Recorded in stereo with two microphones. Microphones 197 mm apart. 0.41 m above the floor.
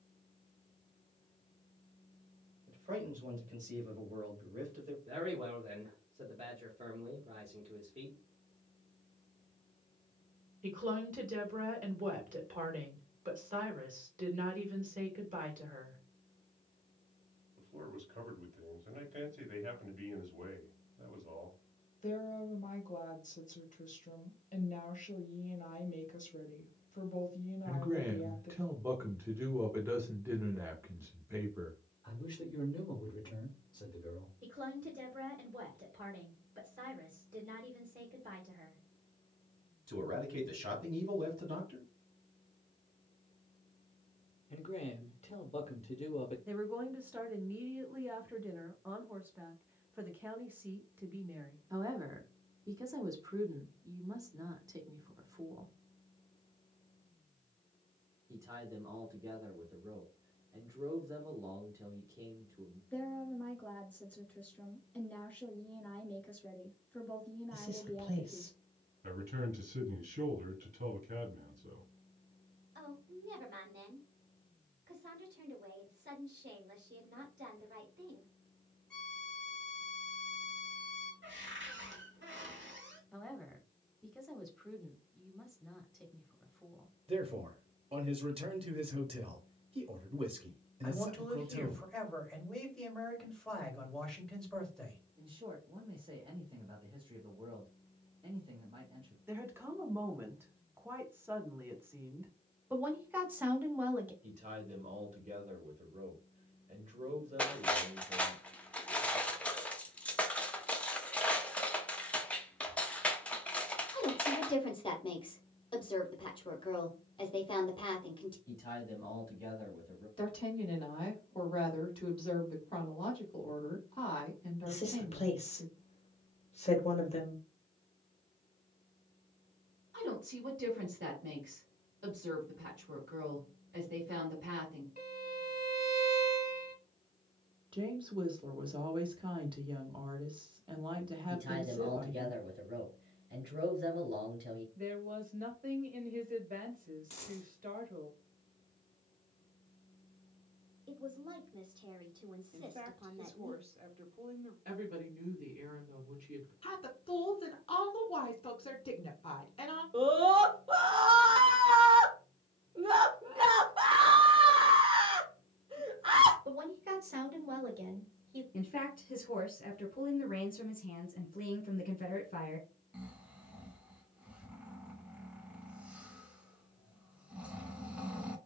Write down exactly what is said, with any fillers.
It frightens one to conceive of a world bereft of their... Very well, then, said the Badger firmly, rising to his feet. He clung to Deborah and wept at parting, but Cyrus did not even say goodbye to her. The floor was covered with things, and I fancy they happened to be in his way. That was all. Thereof am I glad, said Sir Tristram, and now shall ye and I make us ready, for both ye and, and I Graham, will be at the... tell Buckham to do up a dozen dinner napkins and paper. I wish that your Numa would return, said the girl. He clung to Deborah and wept at parting, but Cyrus did not even say goodbye to her. To eradicate the shopping evil, laughed the doctor. And Graham, tell Buckham to do up a... They were going to start immediately after dinner, on horseback, for the county seat to be married. However, because I was prudent, you must not take me for a fool. He tied them all together with a rope, and drove them along till he came to him. Thereof am I glad, said Sir Tristram, and now shall ye and I make us ready, for both ye and I will be at the feast. I returned to Sidney's shoulder to tell the cabman so. Oh, never mind then. Cassandra turned away in sudden shame lest she had not done the right thing. However, because I was prudent, you must not take me for a fool. Therefore, on his return to his hotel, he ordered whiskey. I want to live here forever and wave the American flag on Washington's birthday. In short, one may say anything about the history of the world, anything that might enter. There had come a moment, quite suddenly it seemed. But when he got sound and well again, he tied them all together with a rope and drove them along till... I don't see what difference that makes, observed the Patchwork Girl, as they found the path and continued. He tied them all together with a rope. D'Artagnan and I, or rather, to observe the chronological order, I and D'Artagnan. This is the place, said one of them. I don't see what difference that makes, observed the Patchwork Girl, as they found the path and... James Whistler was always kind to young artists, and liked to have them... He tied them all together with a rope, and drove them along till he... There was nothing in his advances to startle. It was like Miss Terry to insist in fact, upon his that horse, after pulling the... Everybody knew the errand on which he had... How the fools and all the wise folks are dignified, and I... Oh! Ah! No! No! Ah! Ah! But when he got sound and well again, he... In fact, his horse, after pulling the reins from his hands and fleeing from the Confederate fire...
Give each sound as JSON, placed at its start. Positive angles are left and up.
{"t": 2.7, "sound": "a man speaking", "side_deg": -40, "distance_m": 1.8}
{"t": 5.1, "sound": "a man speaking", "side_deg": -35, "distance_m": 1.1}
{"t": 10.6, "sound": "a woman speaking", "side_deg": -40, "distance_m": 1.5}
{"t": 17.6, "sound": "a man speaking", "side_deg": -40, "distance_m": 1.7}
{"t": 22.0, "sound": "a woman speaking", "side_deg": 40, "distance_m": 1.2}
{"t": 27.6, "sound": "a man speaking", "side_deg": -10, "distance_m": 1.0}
{"t": 32.0, "sound": "a man speaking", "side_deg": 20, "distance_m": 1.2}
{"t": 34.4, "sound": "a woman speaking", "side_deg": -40, "distance_m": 1.4}
{"t": 39.9, "sound": "a man speaking", "side_deg": -55, "distance_m": 2.0}
{"t": 44.5, "sound": "a man speaking", "side_deg": 35, "distance_m": 0.8}
{"t": 46.5, "sound": "a woman speaking", "side_deg": -10, "distance_m": 0.9}
{"t": 51.7, "sound": "a woman speaking", "side_deg": -15, "distance_m": 0.8}
{"t": 58.3, "sound": "a man speaking", "side_deg": -15, "distance_m": 0.9}
{"t": 62.9, "sound": "a woman speaking", "side_deg": 5, "distance_m": 1.3}
{"t": 67.5, "sound": "a woman speaking", "side_deg": 30, "distance_m": 2.0}
{"t": 69.0, "sound": "a man speaking", "side_deg": -50, "distance_m": 1.9}
{"t": 72.8, "sound": "a woman speaking", "side_deg": -55, "distance_m": 2.0}
{"t": 78.9, "sound": "a violin", "side_deg": 5, "distance_m": 1.1}
{"t": 81.2, "sound": "a cupboard door", "side_deg": -65, "distance_m": 1.1}
{"t": 83.1, "sound": "a woman speaking", "side_deg": 0, "distance_m": 0.9}
{"t": 87.1, "sound": "a man speaking", "side_deg": -30, "distance_m": 1.0}
{"t": 90.8, "sound": "a man speaking", "side_deg": 5, "distance_m": 1.5}
{"t": 95.2, "sound": "a man speaking", "side_deg": -25, "distance_m": 0.9}
{"t": 99.3, "sound": "a woman speaking", "side_deg": -10, "distance_m": 1.0}
{"t": 102.7, "sound": "a woman speaking", "side_deg": -10, "distance_m": 1.1}
{"t": 104.2, "sound": "a man speaking", "side_deg": -35, "distance_m": 1.5}
{"t": 107.4, "sound": "cutlery clinking", "side_deg": 5, "distance_m": 0.6}
{"t": 113.9, "sound": "a woman speaking", "side_deg": 25, "distance_m": 1.0}
{"t": 118.5, "sound": "a man speaking", "side_deg": 20, "distance_m": 1.8}
{"t": 120.2, "sound": "a woman speaking", "side_deg": 25, "distance_m": 1.6}
{"t": 124.7, "sound": "a woman speaking", "side_deg": 30, "distance_m": 1.2}
{"t": 129.9, "sound": "a woman speaking", "side_deg": -65, "distance_m": 1.7}
{"t": 135.0, "sound": "a violin", "side_deg": -50, "distance_m": 0.9}
{"t": 137.7, "sound": "a woman speaking", "side_deg": -25, "distance_m": 0.8}
{"t": 141.3, "sound": "a man speaking", "side_deg": -55, "distance_m": 2.0}
{"t": 144.8, "sound": "a woman speaking", "side_deg": -40, "distance_m": 1.1}
{"t": 147.1, "sound": "a dropped coin", "side_deg": 35, "distance_m": 1.6}
{"t": 150.9, "sound": "a woman speaking", "side_deg": -20, "distance_m": 0.8}
{"t": 152.5, "sound": "a woman speaking", "side_deg": -30, "distance_m": 0.8}
{"t": 154.7, "sound": "a woman speaking", "side_deg": -45, "distance_m": 1.6}
{"t": 156.6, "sound": "a woman speaking", "side_deg": 30, "distance_m": 1.1}
{"t": 159.9, "sound": "a scream", "side_deg": -25, "distance_m": 0.8}
{"t": 166.4, "sound": "a woman speaking", "side_deg": -50, "distance_m": 1.5}
{"t": 168.5, "sound": "a woman speaking", "side_deg": 45, "distance_m": 1.1}
{"t": 172.9, "sound": "snoring", "side_deg": -5, "distance_m": 0.7}